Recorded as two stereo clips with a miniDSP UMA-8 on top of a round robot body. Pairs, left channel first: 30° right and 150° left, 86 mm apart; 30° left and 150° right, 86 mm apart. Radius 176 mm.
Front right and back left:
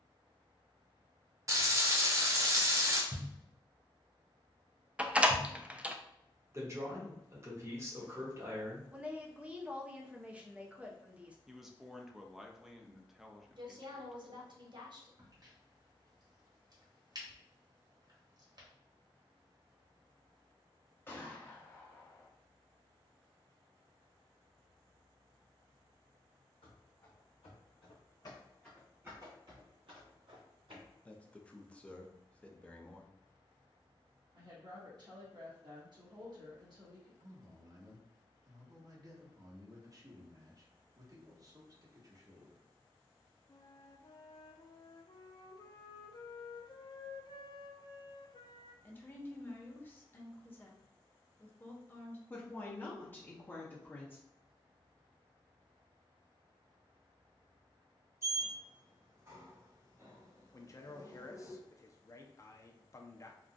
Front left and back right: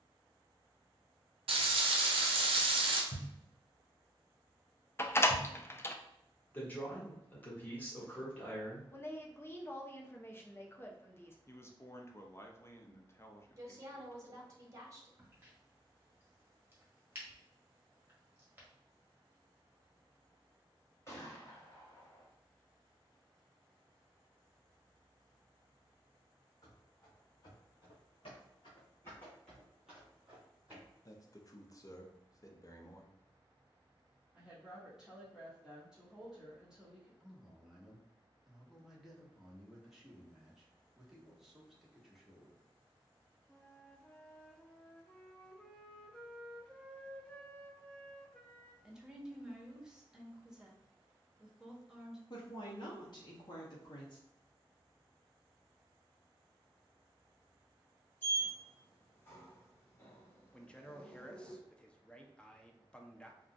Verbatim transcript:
The drawing of the piece of curved iron. When they had gleaned all the information they could from these, he was born to a lively and intelligent Josiana was about to be dashed. That's the truth, sir, said Barrymore. I had Robert telegraph them to hold her until we could... Hold on, Lila. I'll go my death upon you in a shooting match with the old soap stick at your shoulder. Enter into Marius and Cosette, with both arms... But why not? Inquired the prince. When General Harris, with his right eye bunged up,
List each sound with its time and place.
1.5 s frying: 155° right, 0.6 m
3.1 s a thud: 85° left, 1.3 m
5.0 s a door slam: 80° left, 0.5 m
6.5 s a man speaking: 95° left, 1.6 m
8.9 s a woman speaking: 80° left, 0.9 m
11.5 s a man speaking: 65° left, 0.7 m
13.6 s a woman speaking: 160° left, 1.3 m
15.2 s a crack: 150° left, 1.6 m
21.1 s a gunshot: 10° left, 1.5 m
26.6 s running footsteps: 20° right, 1.2 m; by 30.9 s 135° left, 1.3 m
31.1 s a man speaking: 40° left, 0.8 m
34.3 s a woman speaking: 125° left, 1.7 m
37.2 s a man speaking: 125° left, 1.4 m
43.5 s a flute: 50° right, 0.6 m
48.8 s a woman speaking: 75° right, 1.2 m
52.3 s a woman speaking: 30° left, 1.0 m
58.2 s a sliding door: 100° left, 1.8 m
60.5 s a man speaking: 45° right, 0.8 m